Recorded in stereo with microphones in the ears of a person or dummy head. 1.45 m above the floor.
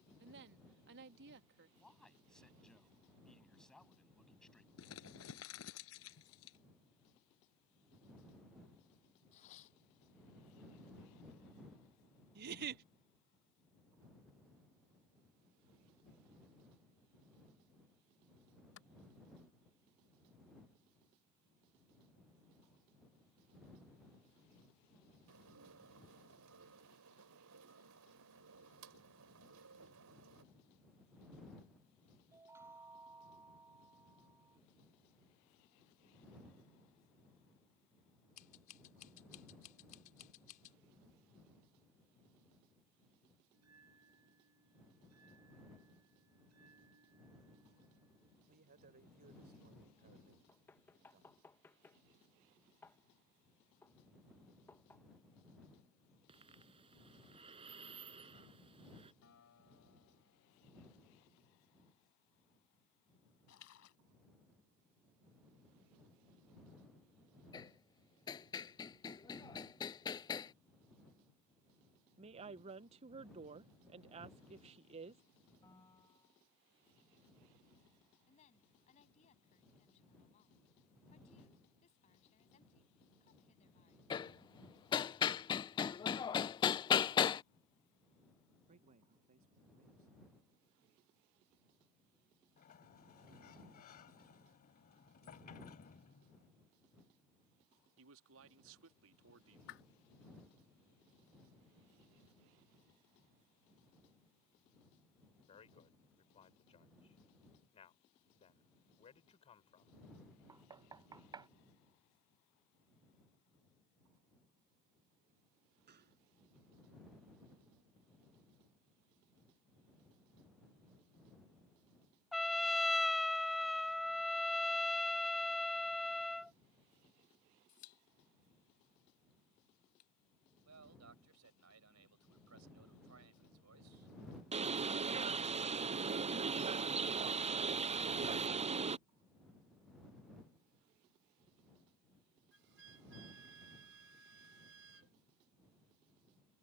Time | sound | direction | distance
0.2 | a woman speaking | 60° right (ahead or behind) | ?
1.8 | a man speaking | 5° left (ahead or behind) | ?
4.8 | crumpling | 80° left | ?
9.3 | tearing paper | 40° left (ahead or behind) | ?
12.3 | a giggle | 55° right (ahead or behind) | ?
18.8 | a clap | 85° left | ?
25.3 | dishes clattering | 75° right (ahead or behind) | ?
32.3 | a chime | 15° right (ahead or behind) | ?
38.4 | scissors | 45° left (ahead or behind) | ?
43.5 | a bell | 85° right | ?
48.5 | a man speaking | 45° right (ahead or behind) | ?
50.5 | knocking | 10° left (ahead or behind) | ?
56.3 | breathing | 30° right (ahead or behind) | ?
59.2 | a guitar | 85° left | ?
63.5 | a splash | 85° left | ?
67.5 | hammering | 20° left (ahead or behind) | ?
72.2 | a woman speaking | 35° right (ahead or behind) | ?
75.6 | a piano | 15° left (ahead or behind) | ?
78.3 | a woman speaking | 35° left (ahead or behind) | ?
84.1 | hammering | 25° left (ahead or behind) | ?
88.7 | a man speaking | 40° right (ahead or behind) | ?
92.6 | a sliding door | 50° left (ahead or behind) | ?
98.0 | a man speaking | 70° right (ahead or behind) | ?
99.7 | a whoosh | 65° left (ahead or behind) | ?
105.5 | a man speaking | 35° left (ahead or behind) | ?
110.5 | knocking | 15° right (ahead or behind) | ?
115.9 | a gunshot | 50° right (ahead or behind) | ?
122.3 | a trumpet | centre (ahead or behind) | ?
127.7 | a pop | 45° left (ahead or behind) | ?
130.7 | a man speaking | 85° right | ?
134.5 | a bird | 30° right (ahead or behind) | ?
142.5 | a flute | 65° right (ahead or behind) | ?